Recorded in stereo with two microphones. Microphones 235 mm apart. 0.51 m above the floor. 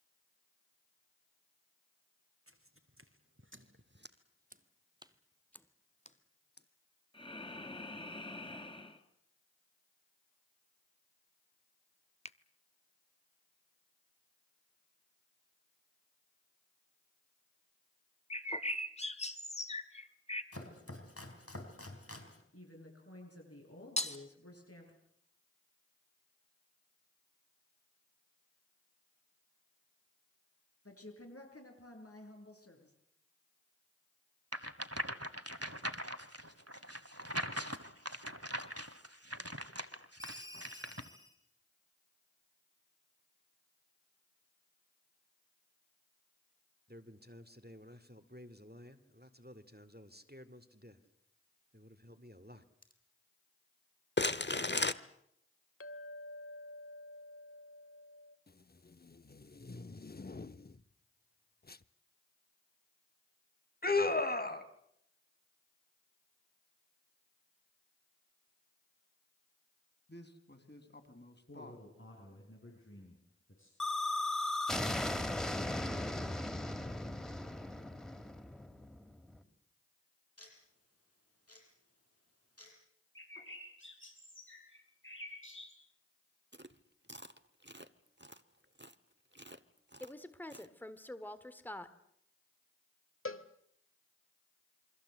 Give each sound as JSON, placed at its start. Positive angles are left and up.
{"t": 2.5, "sound": "footsteps", "side_deg": -65, "distance_m": 2.5}
{"t": 7.1, "sound": "breathing", "side_deg": 20, "distance_m": 2.0}
{"t": 12.2, "sound": "a finger snap", "side_deg": 30, "distance_m": 0.6}
{"t": 18.3, "sound": "a bird", "side_deg": 25, "distance_m": 1.4}
{"t": 20.5, "sound": "chopping", "side_deg": 75, "distance_m": 4.5}
{"t": 22.5, "sound": "a woman speaking", "side_deg": 85, "distance_m": 10.0}
{"t": 24.0, "sound": "breaking glass", "side_deg": 30, "distance_m": 1.9}
{"t": 30.9, "sound": "a woman speaking", "side_deg": 75, "distance_m": 6.5}
{"t": 34.5, "sound": "a rattle", "side_deg": -85, "distance_m": 1.5}
{"t": 40.2, "sound": "a ringtone", "side_deg": -15, "distance_m": 6.5}
{"t": 46.9, "sound": "a man speaking", "side_deg": -40, "distance_m": 1.9}
{"t": 52.8, "sound": "a pop", "side_deg": 40, "distance_m": 3.5}
{"t": 54.2, "sound": "crumpling", "side_deg": 50, "distance_m": 1.0}
{"t": 55.8, "sound": "a clink", "side_deg": 70, "distance_m": 1.4}
{"t": 58.5, "sound": "tape being pulled", "side_deg": 45, "distance_m": 0.6}
{"t": 63.8, "sound": "a scream", "side_deg": 40, "distance_m": 3.0}
{"t": 70.1, "sound": "a man speaking", "side_deg": 45, "distance_m": 3.5}
{"t": 71.5, "sound": "a man speaking", "side_deg": 60, "distance_m": 5.0}
{"t": 73.8, "sound": "an explosion", "side_deg": 0, "distance_m": 1.8}
{"t": 80.4, "sound": "ticking", "side_deg": 80, "distance_m": 6.5}
{"t": 83.2, "sound": "a bird", "side_deg": 60, "distance_m": 6.0}
{"t": 86.5, "sound": "chewing", "side_deg": -50, "distance_m": 1.0}
{"t": 90.0, "sound": "a woman speaking", "side_deg": 10, "distance_m": 1.7}
{"t": 93.2, "sound": "a cowbell", "side_deg": 65, "distance_m": 1.3}